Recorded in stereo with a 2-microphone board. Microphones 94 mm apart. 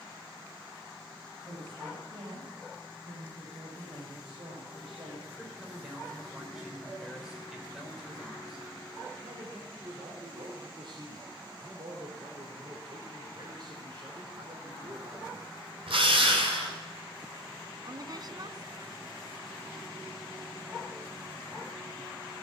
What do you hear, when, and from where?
1.4 s a woman speaking: 75° right (ahead or behind), 6.5 m; by 5.2 s 65° right (ahead or behind), 4.5 m
5.3 s a man speaking: 5° right (ahead or behind), 4 m
9.2 s a man speaking: 55° right (ahead or behind), 3.5 m
15.9 s a drill: 85° right, 3.5 m
17.8 s a woman speaking: 45° right (ahead or behind), 0.8 m